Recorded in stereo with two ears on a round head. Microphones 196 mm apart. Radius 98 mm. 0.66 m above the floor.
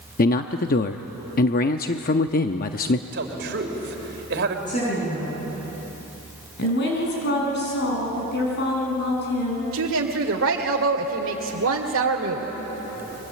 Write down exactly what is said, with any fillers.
They knocked at the door, and were answered from within by the smith. Tell the truth. It had a... And when his brothers saw that their father loved him... Shoot him through the right elbow if he makes one sour move.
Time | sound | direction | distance
0.2 | a man speaking | 40° left (ahead or behind) | 0.7 m
3.1 | a man speaking | 50° right (ahead or behind) | 3 m
4.7 | a woman speaking | 35° left (ahead or behind) | 8 m
6.6 | a woman speaking | 55° left (ahead or behind) | 6.5 m
9.7 | a woman speaking | 65° right (ahead or behind) | 2 m